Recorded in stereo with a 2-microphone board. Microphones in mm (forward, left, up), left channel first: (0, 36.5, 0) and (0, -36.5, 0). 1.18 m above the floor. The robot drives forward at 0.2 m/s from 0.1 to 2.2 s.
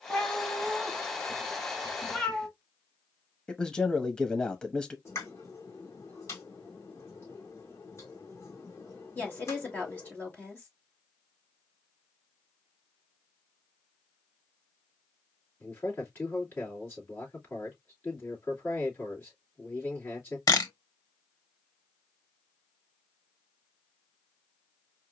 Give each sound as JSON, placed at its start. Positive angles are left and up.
{"t": 0.1, "sound": "a cat meowing", "side_deg": 15, "distance_m": 1.1}
{"t": 3.5, "sound": "a man speaking", "side_deg": 15, "distance_m": 0.7}
{"t": 5.0, "sound": "a pop", "side_deg": 40, "distance_m": 1.5}
{"t": 9.2, "sound": "a woman speaking", "side_deg": 25, "distance_m": 2.5}
{"t": 15.6, "sound": "a man speaking", "side_deg": 25, "distance_m": 2.5}
{"t": 20.5, "sound": "a camera shutter", "side_deg": 55, "distance_m": 1.0}